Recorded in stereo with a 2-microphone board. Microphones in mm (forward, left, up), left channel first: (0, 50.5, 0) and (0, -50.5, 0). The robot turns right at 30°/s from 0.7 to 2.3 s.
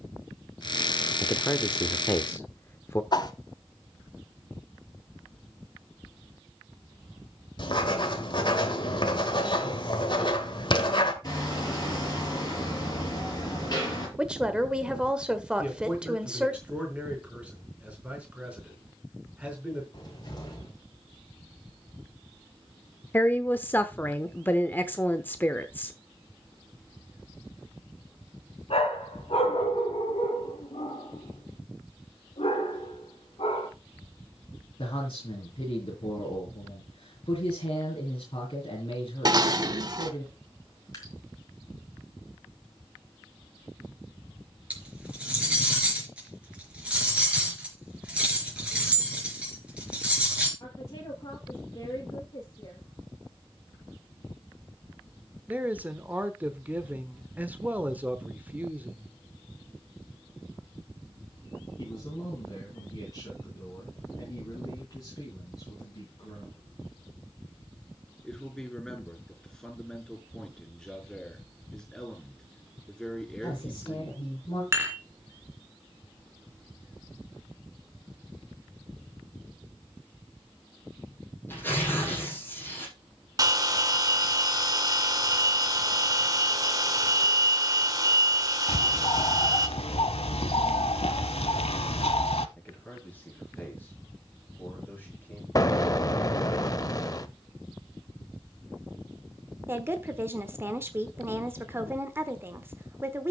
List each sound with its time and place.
1.2 s a man speaking: 20° left (ahead or behind), 0.8 m; by 3.0 s 25° left (ahead or behind), 0.8 m
3.1 s a whoosh: 45° left (ahead or behind), 0.8 m
7.6 s writing: 50° left (ahead or behind), 1.6 m
11.2 s hammering: 40° left (ahead or behind), 6 m
14.2 s a woman speaking: 10° right (ahead or behind), 1.3 m
15.6 s a man speaking: 10° right (ahead or behind), 4.5 m
19.9 s a cupboard door: 40° left (ahead or behind), 3.5 m
23.1 s a woman speaking: 20° left (ahead or behind), 0.8 m
28.7 s a dog barking: 70° left (ahead or behind), 2 m
34.8 s a man speaking: 50° left (ahead or behind), 3.5 m
39.2 s dishes clattering: 40° right (ahead or behind), 0.8 m
40.9 s dripping: 35° left (ahead or behind), 4 m
44.7 s cutlery clinking: 10° right (ahead or behind), 4 m
50.6 s a woman speaking: 30° left (ahead or behind), 7 m
55.5 s a man speaking: 15° right (ahead or behind), 1.0 m
61.8 s a man speaking: 40° left (ahead or behind), 5 m
68.2 s a man speaking: 5° left (ahead or behind), 5.5 m
73.4 s a woman speaking: 45° left (ahead or behind), 5.5 m
74.7 s dishes clattering: 25° right (ahead or behind), 3.5 m
81.5 s tearing paper: 20° left (ahead or behind), 6.5 m
83.4 s a bell: 40° right (ahead or behind), 1.4 m
88.7 s a bird: 75° left (ahead or behind), 0.8 m
92.6 s a man speaking: 20° left (ahead or behind), 6 m
95.5 s an explosion: 35° left (ahead or behind), 0.7 m
99.7 s a woman speaking: 25° right (ahead or behind), 1.2 m